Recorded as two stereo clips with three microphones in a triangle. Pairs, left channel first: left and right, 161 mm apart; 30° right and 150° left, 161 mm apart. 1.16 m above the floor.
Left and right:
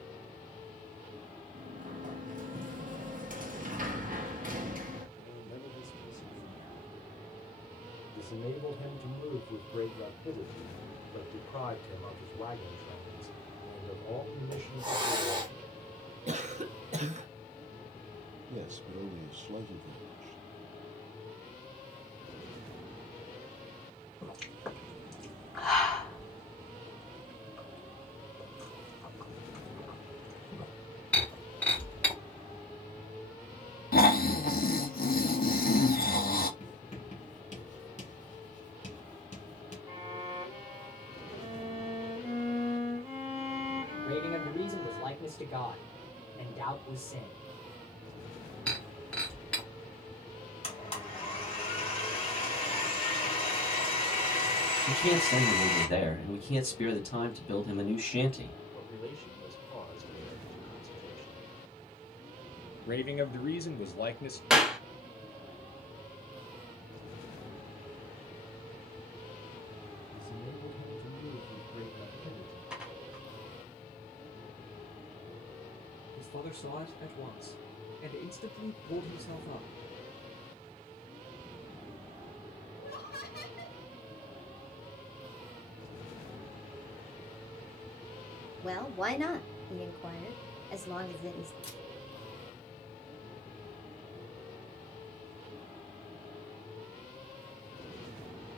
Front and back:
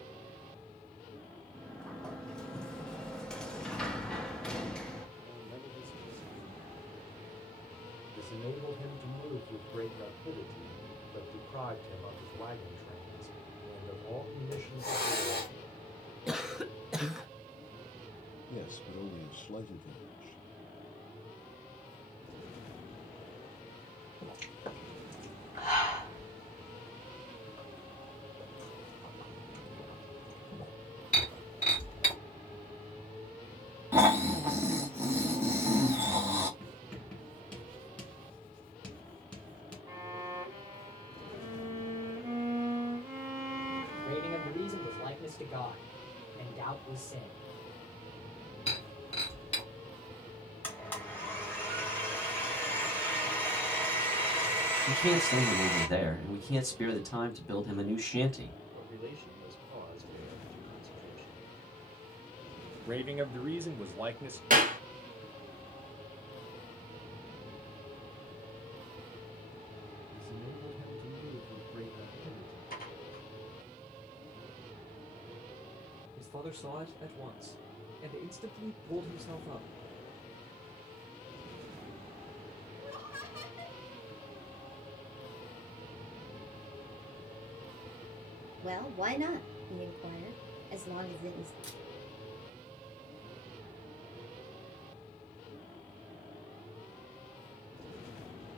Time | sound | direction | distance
1.5 | a sliding door | 115° right | 0.6 m
5.2 | a man speaking | 50° left | 1.0 m
8.1 | a man speaking | 40° left | 1.4 m
14.5 | a hiss | 25° right | 1.0 m
16.3 | a cough | 125° right | 0.6 m
18.5 | a man speaking | 55° right | 0.5 m
24.2 | a pop | straight ahead | 2.5 m
31.1 | breaking glass | 10° left | 2 m
33.9 | snoring | 75° left | 0.6 m
36.6 | writing | 50° left | 1.9 m
39.9 | a violin | 145° right | 1.4 m
44.0 | a man speaking | 35° left | 1.3 m
48.7 | breaking glass | 10° left | 1.6 m
50.6 | a blender | 45° left | 1.7 m
54.9 | a man speaking | 40° left | 2.0 m
58.7 | a man speaking | 165° left | 1.0 m
62.9 | a man speaking | 75° left | 0.6 m
64.5 | a clap | 175° right | 0.7 m
70.1 | a man speaking | 30° left | 2.5 m
72.7 | dishes clattering | 5° right | 1.1 m
76.2 | a man speaking | 85° left | 0.7 m
82.8 | laughter | 75° left | 0.8 m
88.6 | a woman speaking | straight behind | 0.9 m
91.6 | a camera shutter | 35° left | 1.5 m